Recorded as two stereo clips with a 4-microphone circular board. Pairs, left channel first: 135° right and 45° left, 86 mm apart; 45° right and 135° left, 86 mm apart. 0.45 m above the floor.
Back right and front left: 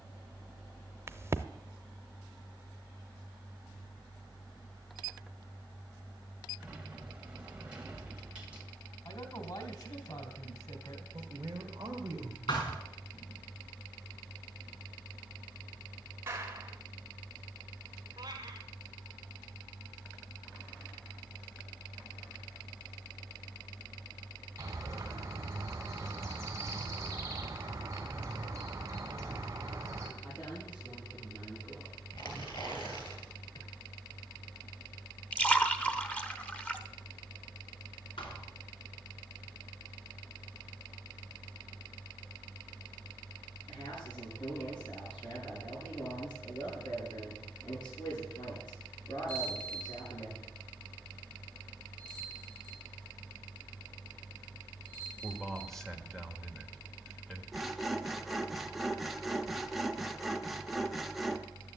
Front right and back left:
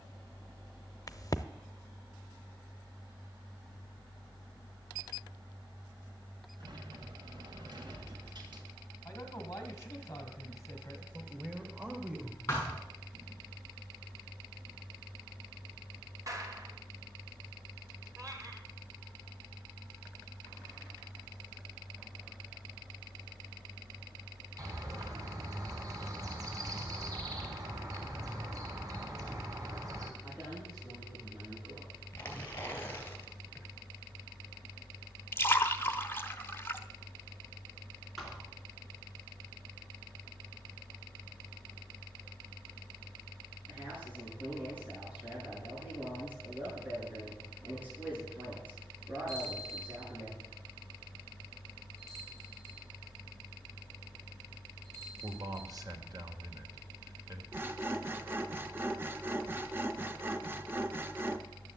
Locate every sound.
1.1 s a crack: 5° right, 0.5 m
6.6 s a sliding door: 120° left, 2 m
9.1 s a man speaking: 105° right, 2.5 m
11.1 s a man speaking: 75° left, 1.8 m
12.5 s a thud: 110° right, 5.5 m
16.3 s a clap: 100° left, 1.8 m
18.2 s a cat meowing: 85° left, 2 m
24.6 s a bird: 95° left, 2.5 m
30.2 s a man speaking: 165° right, 8 m
32.1 s tearing paper: 110° right, 2.5 m
35.3 s a splash: 80° right, 0.9 m
38.2 s a thud: 135° right, 3 m
43.7 s a man speaking: 155° right, 8 m
49.3 s a bell: 170° right, 5.5 m
55.2 s a man speaking: 140° left, 1.7 m
57.5 s sawing: 130° left, 0.8 m